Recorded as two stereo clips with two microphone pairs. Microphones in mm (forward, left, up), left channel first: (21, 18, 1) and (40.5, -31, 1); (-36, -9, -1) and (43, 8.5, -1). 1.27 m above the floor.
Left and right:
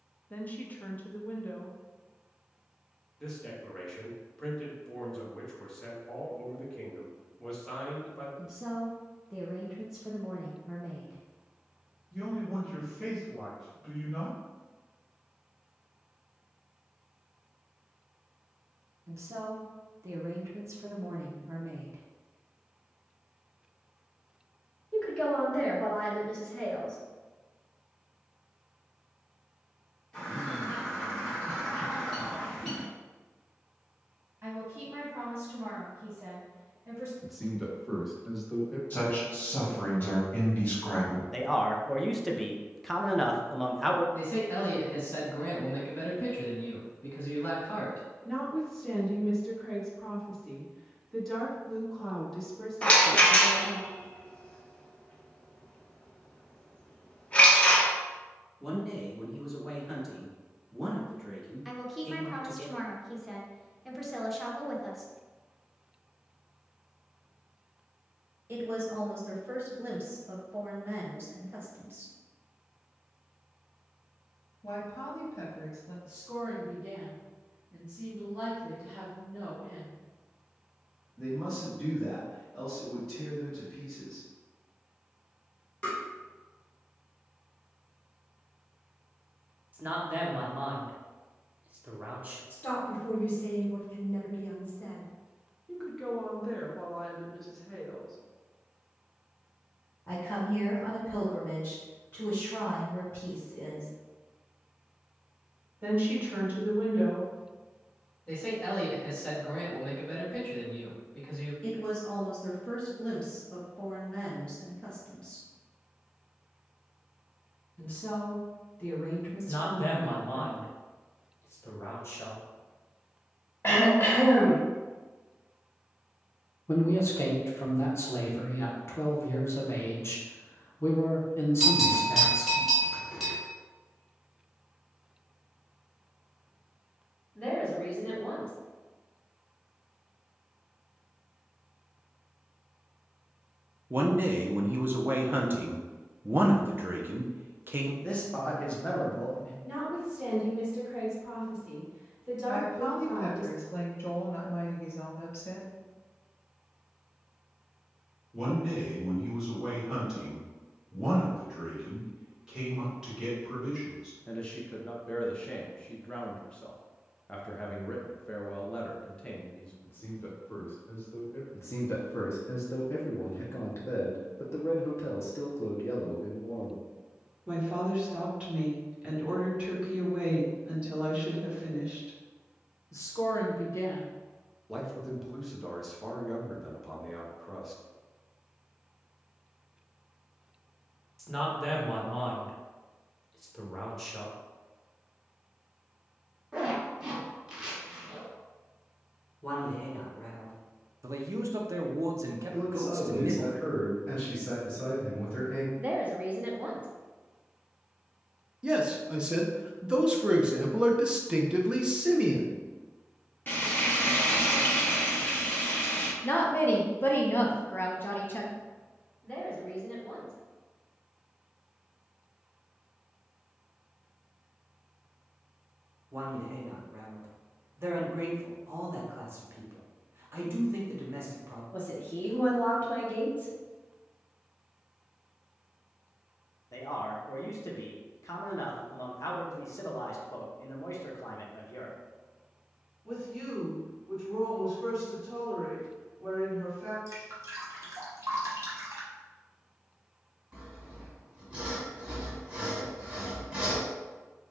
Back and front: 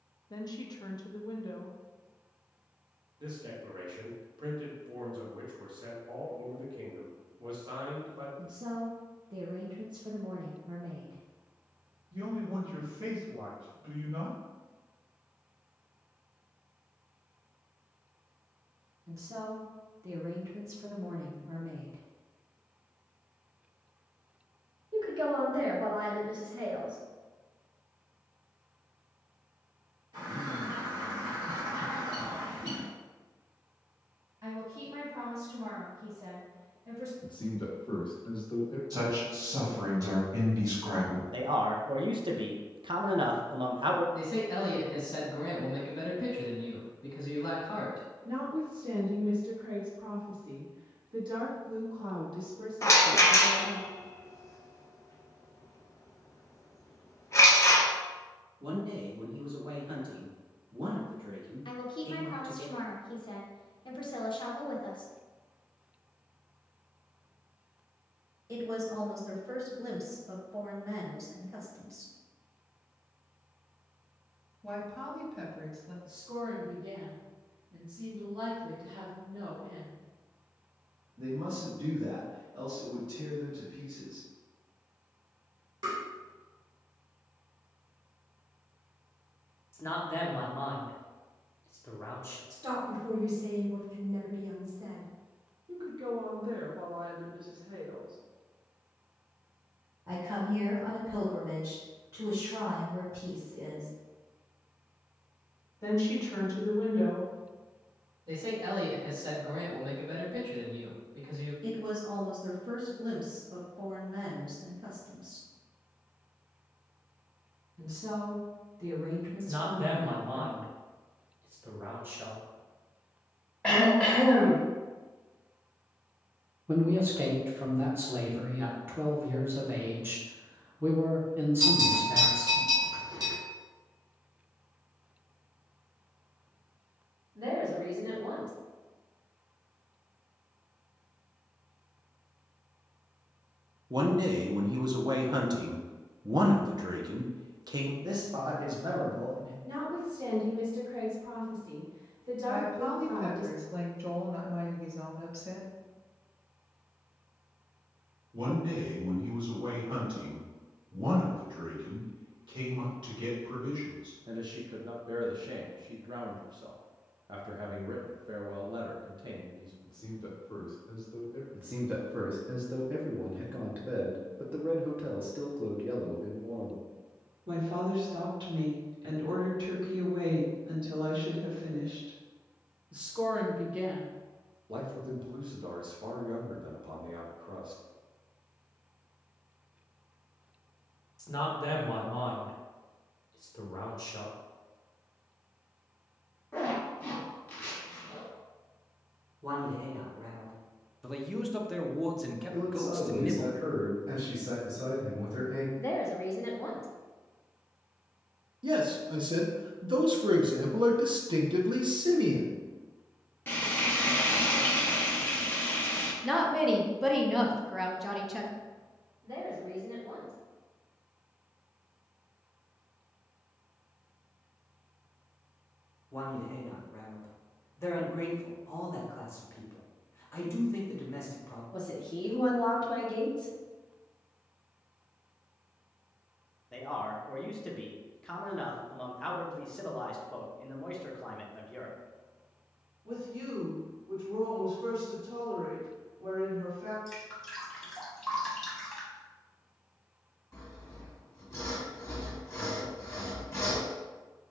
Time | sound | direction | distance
0.3 | a woman speaking | 165° left | 0.5 m
3.2 | a man speaking | 30° left | 1.1 m
8.4 | a woman speaking | 10° left | 0.5 m
12.1 | a man speaking | 20° left | 1.1 m
19.1 | a woman speaking | 40° right | 0.7 m
24.9 | a woman speaking | 35° left | 1.1 m
30.1 | a bird | 30° left | 1.9 m
34.4 | a woman speaking | 25° right | 1.3 m
37.2 | a man speaking | 155° right | 0.9 m
38.9 | a man speaking | 50° left | 1.5 m
41.3 | a man speaking | 20° left | 0.5 m
44.1 | a man speaking | 150° left | 1.3 m
48.2 | a woman speaking | 25° left | 1.4 m
52.8 | a rattle | 160° left | 0.5 m
58.6 | a man speaking | 20° left | 1.4 m
61.6 | a woman speaking | 160° right | 0.7 m
68.5 | a woman speaking | 35° right | 1.1 m
74.6 | a woman speaking | 105° left | 1.0 m
76.0 | a woman speaking | 5° right | 0.9 m
81.2 | a man speaking | 30° left | 1.3 m
85.8 | tapping | 45° left | 1.4 m
89.7 | a man speaking | 120° right | 0.9 m
92.5 | a woman speaking | 50° left | 1.2 m
95.7 | a woman speaking | 20° left | 1.0 m
100.1 | a woman speaking | 60° left | 1.2 m
105.8 | a woman speaking | 125° right | 1.1 m
108.3 | a man speaking | 35° left | 1.8 m
111.6 | a woman speaking | 35° left | 0.9 m
117.8 | a woman speaking | 50° left | 1.7 m
119.4 | a man speaking | 75° left | 1.1 m
123.6 | throat clearing | 120° left | 1.0 m
126.7 | a man speaking | 75° left | 0.8 m
131.6 | a bell | 20° left | 1.4 m
137.3 | a woman speaking | 40° left | 1.9 m
143.9 | a man speaking | 20° right | 0.6 m
148.0 | a man speaking | 40° left | 0.9 m
149.7 | a woman speaking | 5° left | 1.7 m
152.5 | a woman speaking | 70° left | 1.1 m
158.3 | a man speaking | 10° left | 1.7 m
164.3 | a man speaking | 35° left | 0.5 m
169.8 | a man speaking | 160° left | 1.0 m
171.5 | a man speaking | 80° left | 0.6 m
177.5 | a woman speaking | straight ahead | 1.4 m
182.9 | a woman speaking | 85° left | 0.8 m
184.7 | a man speaking | 20° left | 0.8 m
191.2 | a man speaking | 160° right | 0.8 m
196.5 | a zipper | 130° right | 0.9 m
199.4 | a man speaking | 50° left | 1.3 m
201.0 | a man speaking | 75° right | 0.5 m
202.5 | a man speaking | 45° left | 1.8 m
205.8 | a woman speaking | 120° right | 0.7 m
208.6 | a man speaking | straight ahead | 0.6 m
213.5 | frying | 140° left | 0.7 m
216.2 | a woman speaking | 100° left | 0.6 m
219.2 | a woman speaking | 35° left | 1.7 m
226.1 | a man speaking | 110° right | 1.0 m
231.7 | a woman speaking | 165° left | 1.1 m
236.7 | a man speaking | 115° left | 0.7 m
243.1 | a woman speaking | 15° left | 2.0 m
247.1 | dripping | 85° right | 1.0 m
250.5 | sawing | 130° right | 1.5 m